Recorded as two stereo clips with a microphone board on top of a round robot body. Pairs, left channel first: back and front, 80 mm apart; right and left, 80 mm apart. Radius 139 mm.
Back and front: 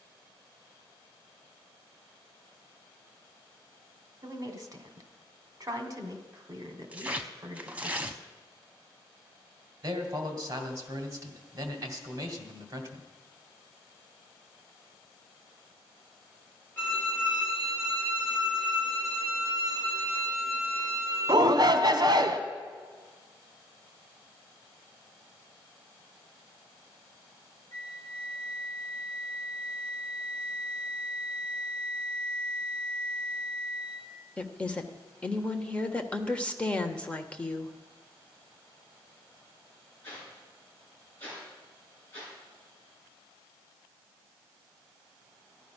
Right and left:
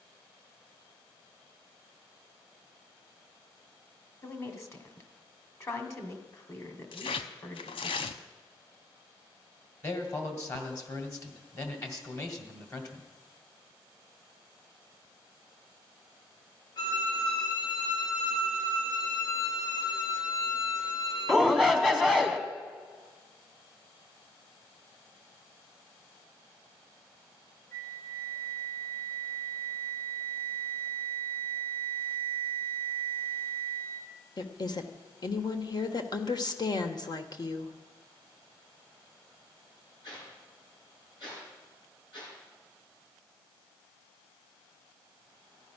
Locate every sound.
4.2 s a woman speaking: 40° right, 2 m
6.9 s tearing paper: 75° right, 0.6 m
9.8 s a man speaking: 45° right, 2.5 m
16.8 s a violin: 115° right, 3 m
21.3 s a shout: 15° right, 1.1 m
27.7 s a flute: 150° right, 1.0 m
34.4 s a woman speaking: 105° right, 1.4 m
40.0 s a whoosh: 115° right, 8 m